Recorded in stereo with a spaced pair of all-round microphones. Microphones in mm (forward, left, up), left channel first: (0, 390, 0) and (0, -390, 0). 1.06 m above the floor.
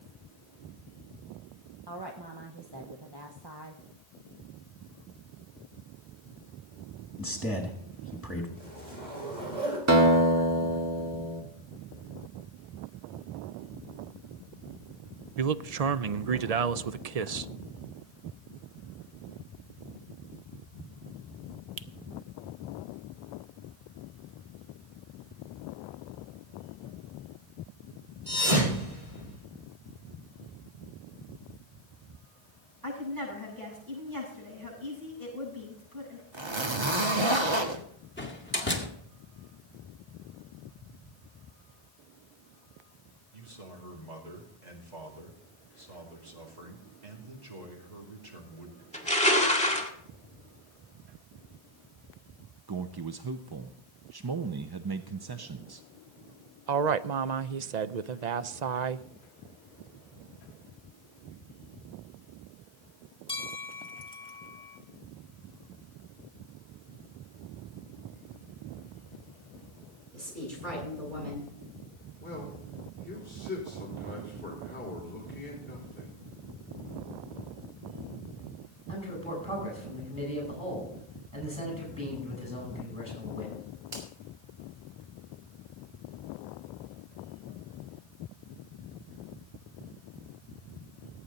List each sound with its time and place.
1.9 s a woman speaking: 30° right (ahead or behind), 1.1 m
7.2 s a man speaking: centre (ahead or behind), 1.4 m
8.6 s a zipper: 65° right (ahead or behind), 5 m
9.9 s a guitar: 20° right (ahead or behind), 1.4 m
15.4 s a man speaking: 55° right (ahead or behind), 0.6 m
21.8 s a finger snap: 55° right (ahead or behind), 0.7 m
28.3 s a thud: 70° right (ahead or behind), 4.5 m
32.8 s a woman speaking: 25° right (ahead or behind), 8 m
36.3 s a zipper: 35° right (ahead or behind), 1.2 m
38.2 s a door slam: 15° left (ahead or behind), 2.0 m
43.3 s a man speaking: 60° right (ahead or behind), 3 m
48.9 s crushing: 10° left (ahead or behind), 1.9 m
52.7 s a man speaking: 35° right (ahead or behind), 0.5 m
56.7 s a woman speaking: 65° right (ahead or behind), 0.7 m
63.3 s a bell: 5° left (ahead or behind), 0.9 m
70.1 s a woman speaking: 60° right (ahead or behind), 9 m
72.2 s a man speaking: 15° left (ahead or behind), 3.5 m
78.9 s a man speaking: 40° right (ahead or behind), 8.5 m
83.9 s a finger snap: 80° right, 4 m